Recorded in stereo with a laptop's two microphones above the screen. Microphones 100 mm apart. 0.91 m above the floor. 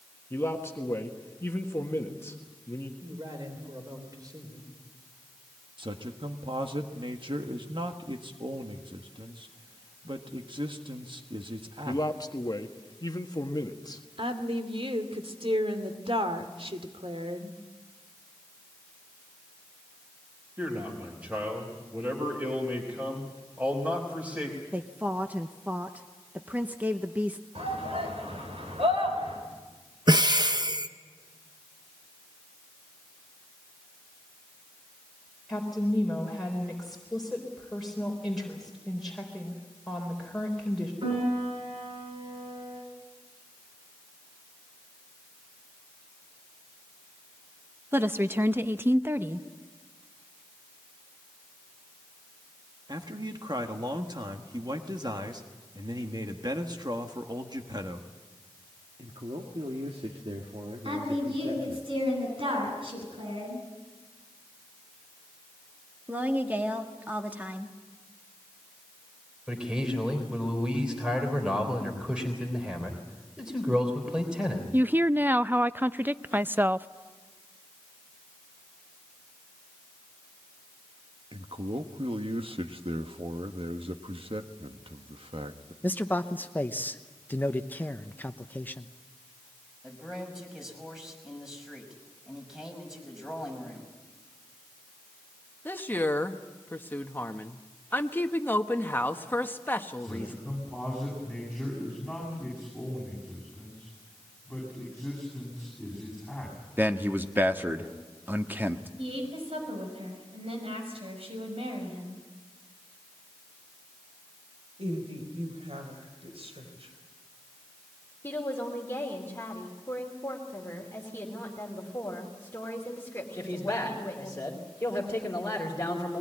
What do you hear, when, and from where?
0.3 s a man speaking: 25° left (ahead or behind), 1.6 m
3.0 s a man speaking: 40° right (ahead or behind), 4 m
5.8 s a man speaking: 55° right (ahead or behind), 1.6 m
11.8 s a man speaking: 40° left (ahead or behind), 1.2 m
14.2 s a woman speaking: 70° right (ahead or behind), 2 m
20.6 s a man speaking: 20° right (ahead or behind), 3.5 m
24.7 s a woman speaking: 15° right (ahead or behind), 0.8 m
27.6 s a shout: 80° right, 4.5 m
30.1 s breathing: 45° right (ahead or behind), 0.8 m
35.5 s a woman speaking: 5° right (ahead or behind), 4 m
41.0 s a piano: 65° right (ahead or behind), 6 m
47.9 s a woman speaking: 20° right (ahead or behind), 0.7 m
52.9 s a man speaking: 40° right (ahead or behind), 1.4 m
59.0 s a man speaking: 70° right (ahead or behind), 1.8 m
60.9 s a woman speaking: 60° right (ahead or behind), 9.5 m
66.1 s a woman speaking: 15° right (ahead or behind), 1.6 m
69.5 s a man speaking: 5° right (ahead or behind), 3.5 m
74.7 s a woman speaking: 20° right (ahead or behind), 0.5 m
81.3 s a man speaking: 65° right (ahead or behind), 1.3 m
85.8 s a man speaking: 20° left (ahead or behind), 0.9 m
89.8 s a man speaking: 5° right (ahead or behind), 6 m
95.7 s a woman speaking: 20° left (ahead or behind), 1.4 m
100.0 s a man speaking: 5° right (ahead or behind), 8.5 m
106.8 s a man speaking: 20° right (ahead or behind), 1.5 m
109.0 s a woman speaking: 75° right (ahead or behind), 6.5 m
114.8 s a woman speaking: 75° right (ahead or behind), 3.5 m
118.2 s a woman speaking: 25° left (ahead or behind), 2.5 m
123.3 s a man speaking: 25° left (ahead or behind), 3 m